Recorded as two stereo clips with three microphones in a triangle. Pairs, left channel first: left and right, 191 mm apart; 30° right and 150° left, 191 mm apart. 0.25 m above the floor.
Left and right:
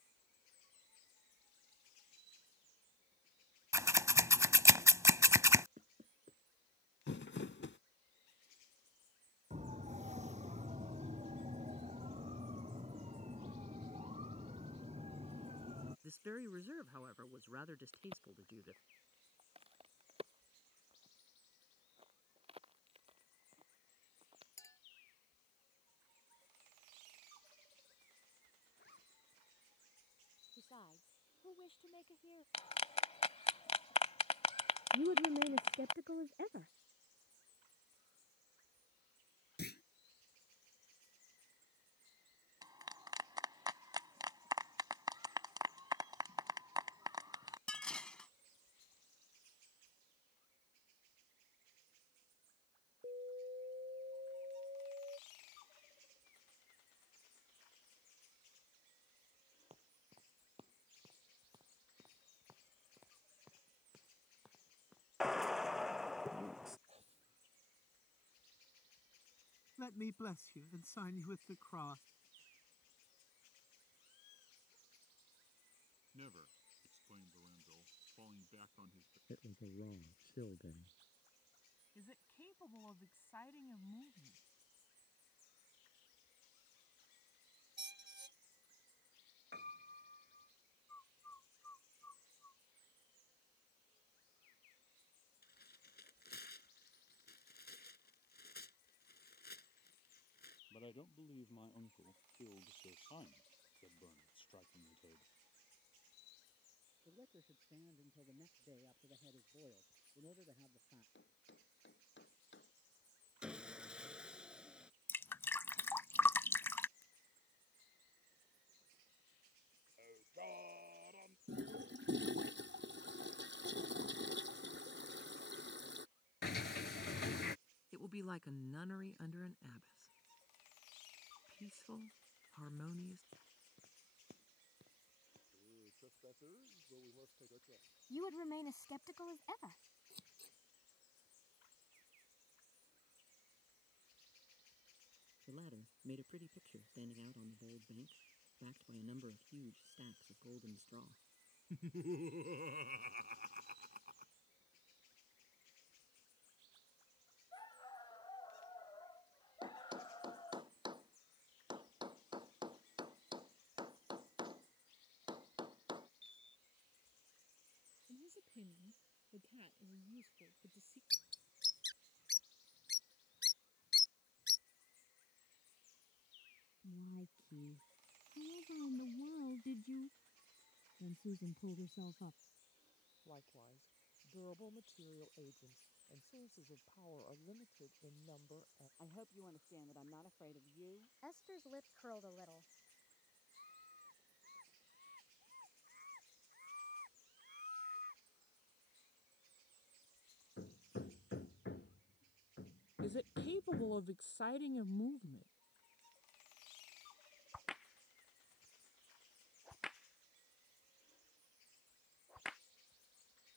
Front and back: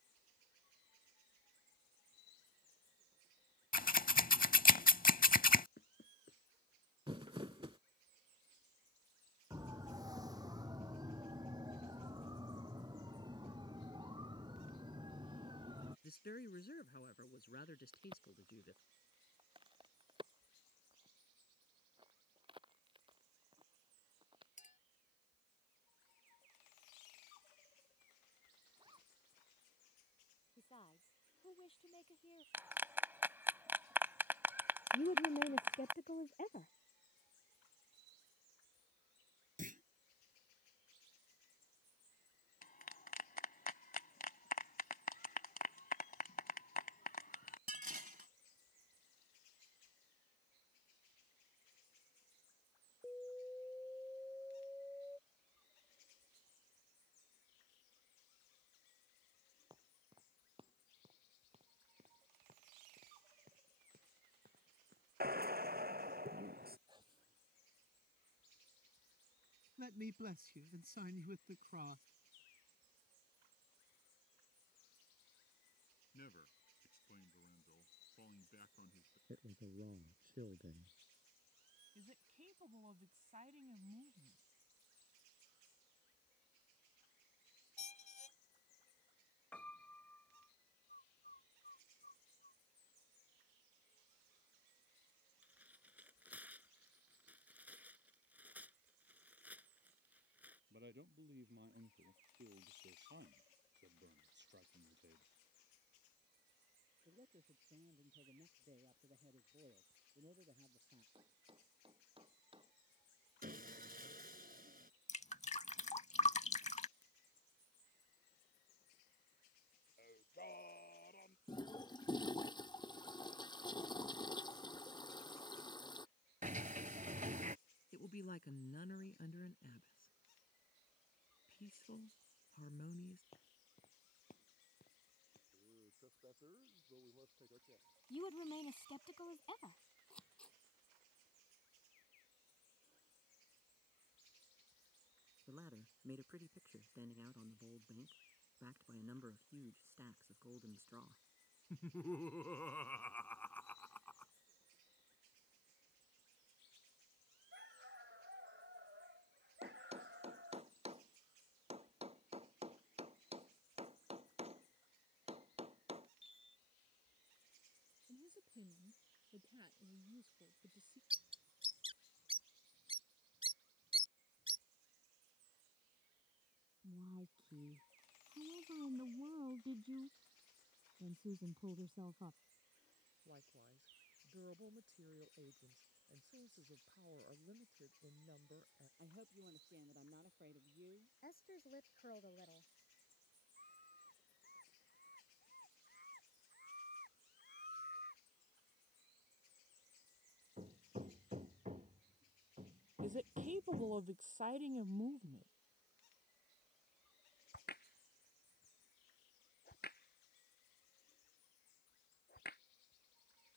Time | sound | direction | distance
3.7 | scissors | 20° right | ?
5.8 | knocking | 50° right | ?
7.1 | crumpling | 90° left | ?
9.5 | a siren | 140° right | ?
16.0 | a woman speaking | 15° right | ?
17.9 | a crack | 150° right | ?
24.6 | a clink | 15° left | ?
28.8 | a zipper | 85° left | ?
30.6 | a woman speaking | 30° left | ?
32.5 | a clap | 80° left | ?
34.9 | a woman speaking | 75° right | ?
39.6 | a clunk | 110° left | ?
42.6 | a clap | 30° right | ?
47.7 | dishes clattering | 175° left | ?
53.0 | an alarm | 110° right | ?
59.7 | footsteps | 140° right | ?
65.2 | a drill | straight behind | ?
66.9 | whispering | 145° right | ?
69.8 | a man speaking | 165° left | ?
76.1 | a man speaking | 45° right | ?
79.3 | a man speaking | 120° left | ?
82.0 | a woman speaking | 165° left | ?
87.8 | a squeak | 80° right | ?
89.5 | a piano | 115° right | ?
90.9 | a bird | 10° left | ?
95.4 | tearing paper | 70° left | ?
100.7 | a man speaking | 150° left | ?
107.0 | a man speaking | 160° right | ?
111.2 | a thud | 90° left | ?
113.4 | sawing | 175° right | ?
115.1 | dripping | 15° left | ?
120.0 | singing | 60° right | ?
121.5 | a toilet flushing | 95° right | ?
126.4 | a sliding door | 110° left | ?
127.9 | a woman speaking | straight ahead | ?
133.3 | footsteps | 85° right | ?
135.5 | a man speaking | 145° right | ?
138.1 | a woman speaking | 25° left | ?
140.1 | scissors | 115° right | ?
145.5 | a man speaking | 135° right | ?
151.7 | laughter | 110° right | ?
157.5 | a dog barking | 155° left | ?
159.6 | a thud | 155° right | ?
166.2 | a chime | 90° right | ?
168.1 | a woman speaking | 145° right | ?
171.1 | a bird | 95° left | ?
176.8 | a woman speaking | 95° left | ?
183.2 | a woman speaking | 145° left | ?
189.0 | a woman speaking | 165° left | ?
191.2 | a woman speaking | 5° left | ?
193.6 | a scream | 55° right | ?
200.6 | hammering | 100° left | ?
203.0 | a woman speaking | 105° left | ?
207.5 | a crack | straight ahead | ?